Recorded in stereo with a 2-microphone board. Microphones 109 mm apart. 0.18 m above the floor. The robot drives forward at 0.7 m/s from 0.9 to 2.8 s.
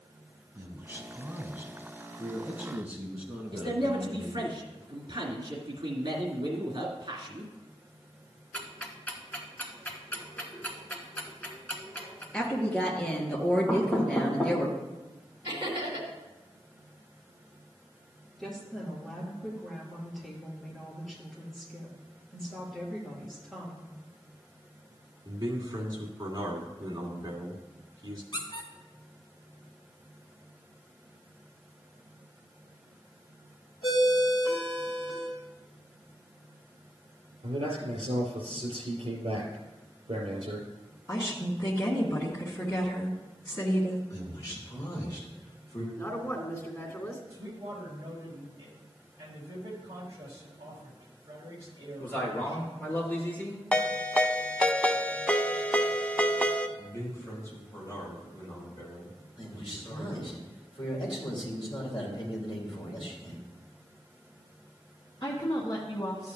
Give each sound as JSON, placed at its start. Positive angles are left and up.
{"t": 0.6, "sound": "a man speaking", "side_deg": -20, "distance_m": 1.0}
{"t": 3.5, "sound": "a man speaking", "side_deg": -45, "distance_m": 2.0}
{"t": 8.5, "sound": "ticking", "side_deg": 15, "distance_m": 1.5}
{"t": 12.3, "sound": "a woman speaking", "side_deg": 10, "distance_m": 2.5}
{"t": 13.7, "sound": "knocking", "side_deg": 15, "distance_m": 3.5}
{"t": 15.4, "sound": "laughter", "side_deg": -45, "distance_m": 3.5}
{"t": 18.4, "sound": "a woman speaking", "side_deg": 0, "distance_m": 3.5}
{"t": 25.2, "sound": "a man speaking", "side_deg": -35, "distance_m": 2.0}
{"t": 28.3, "sound": "a squeak", "side_deg": 40, "distance_m": 1.6}
{"t": 33.8, "sound": "a ringtone", "side_deg": 55, "distance_m": 3.0}
{"t": 37.4, "sound": "a man speaking", "side_deg": -65, "distance_m": 4.0}
{"t": 41.1, "sound": "a woman speaking", "side_deg": 30, "distance_m": 1.5}
{"t": 44.1, "sound": "a man speaking", "side_deg": 35, "distance_m": 2.5}
{"t": 46.0, "sound": "a man speaking", "side_deg": 25, "distance_m": 2.0}
{"t": 47.3, "sound": "a man speaking", "side_deg": -30, "distance_m": 4.0}
{"t": 52.0, "sound": "a man speaking", "side_deg": 20, "distance_m": 3.0}
{"t": 53.7, "sound": "a ringtone", "side_deg": 10, "distance_m": 0.5}
{"t": 56.8, "sound": "a man speaking", "side_deg": 30, "distance_m": 4.5}
{"t": 59.4, "sound": "a man speaking", "side_deg": 45, "distance_m": 3.5}
{"t": 65.2, "sound": "a woman speaking", "side_deg": 40, "distance_m": 1.2}